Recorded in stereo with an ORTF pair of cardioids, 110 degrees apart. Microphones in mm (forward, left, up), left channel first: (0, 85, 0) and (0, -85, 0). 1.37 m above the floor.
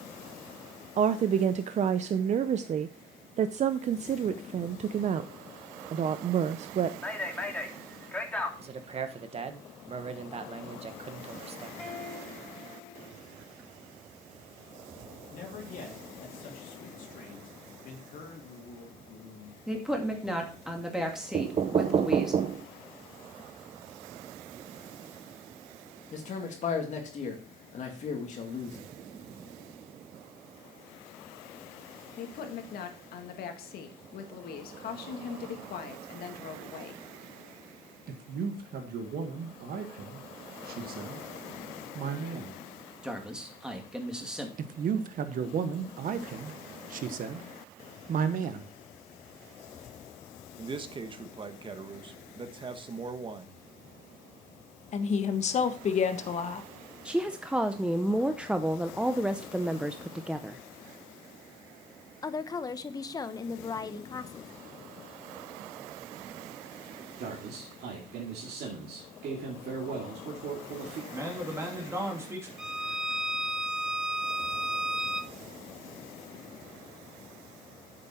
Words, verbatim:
Arthur began to cry so nervously that some considerate friend took him out, and Aunt Mirth wept. Mayday, mayday, going down. Was it a prayer for the dead, murmured in that language I couldn't understand? Never yet had such sweet strains been heard the world gloom. They put McNutt on the back seat with Louise. His term expires next year, and I fear we shall lose it. They put McNutt on the back seat with Louise, cautioned him to be quiet, and then drove away. If you've had your woman, I can, she said. My man. Jarvis, Ike, and Missus Simmons. If you've had your woman, I can, she said. My man. In this case, replied Caderousse, let's have some more wine. And he himself began to laugh. She has caused me more trouble than all the rest of the members put together. Other colors should be shown in the variety classes. Jarvis, Ike, and Missus Simmons gave him farewells which were full of feet. Man with a bandaged arm speaks.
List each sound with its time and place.
1.0 s a woman speaking: 45° right, 0.6 m
7.0 s a man speaking: 10° left, 2.5 m
8.6 s a man speaking: 40° right, 1.4 m
11.8 s a guitar: 5° left, 5.5 m
15.3 s a man speaking: 50° left, 3 m
19.7 s a woman speaking: 5° right, 2 m
21.3 s knocking: 40° right, 0.6 m
26.1 s a man speaking: 45° left, 2 m
32.2 s a woman speaking: 65° left, 2 m
38.1 s a man speaking: 65° right, 1.8 m
43.0 s a man speaking: 5° right, 2.5 m
44.6 s a man speaking: 55° right, 1.3 m
50.6 s a man speaking: 30° right, 1.3 m
54.9 s a woman speaking: 45° left, 1.4 m
57.0 s a woman speaking: 5° right, 0.7 m
62.2 s a woman speaking: 20° left, 0.9 m
67.2 s a man speaking: 70° right, 2.5 m
71.1 s a man speaking: 15° right, 3 m
72.6 s a violin: 5° right, 0.8 m